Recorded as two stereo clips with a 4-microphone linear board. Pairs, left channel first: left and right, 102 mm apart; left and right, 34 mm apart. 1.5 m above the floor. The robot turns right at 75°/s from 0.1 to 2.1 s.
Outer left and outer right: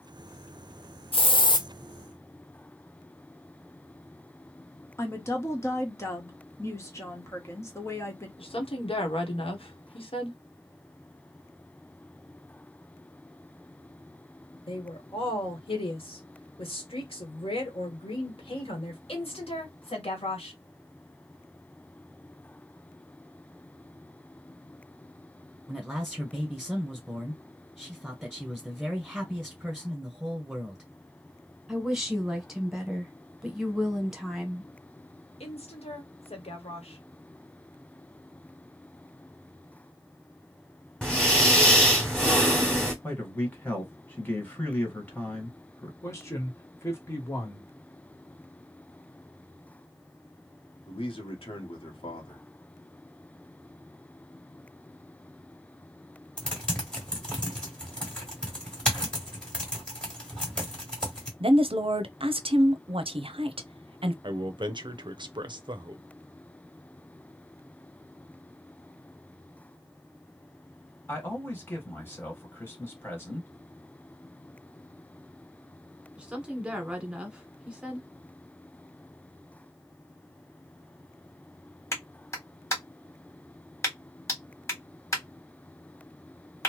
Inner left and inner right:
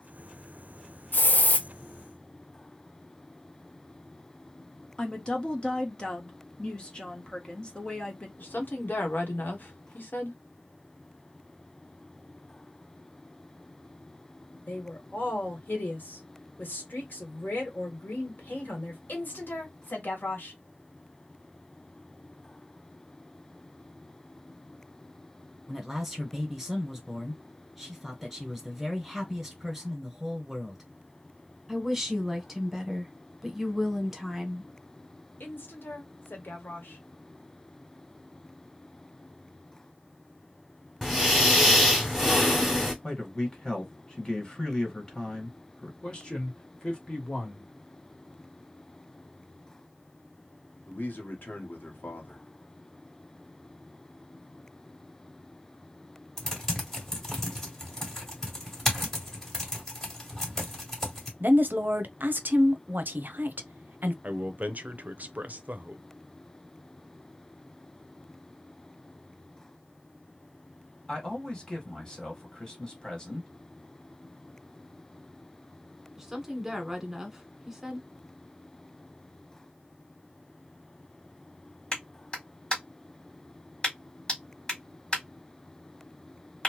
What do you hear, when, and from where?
1.1 s a hiss: 95° left, 0.5 m; by 1.7 s 140° left, 0.5 m
5.0 s a woman speaking: 25° left (ahead or behind), 1.1 m
8.4 s a woman speaking: 65° left (ahead or behind), 0.9 m
14.7 s a woman speaking: 65° left (ahead or behind), 1.4 m
19.1 s a woman speaking: 65° left (ahead or behind), 1.5 m
25.7 s a man speaking: 5° right (ahead or behind), 1.3 m
31.7 s a woman speaking: 5° right (ahead or behind), 1.2 m
35.4 s a woman speaking: 80° left, 1.0 m
41.0 s breathing: 5° left (ahead or behind), 1.5 m
43.0 s a man speaking: 20° left (ahead or behind), 1.6 m
46.0 s a man speaking: 25° left (ahead or behind), 1.3 m
50.9 s a man speaking: 60° left (ahead or behind), 1.1 m
56.4 s typing on a keyboard: 10° left (ahead or behind), 1.7 m
61.4 s a woman speaking: 65° right (ahead or behind), 0.5 m
64.2 s a man speaking: 50° right (ahead or behind), 0.6 m
71.1 s a man speaking: 20° left (ahead or behind), 1.6 m
76.2 s a woman speaking: 10° right (ahead or behind), 1.1 m
81.9 s a clap: 25° left (ahead or behind), 1.6 m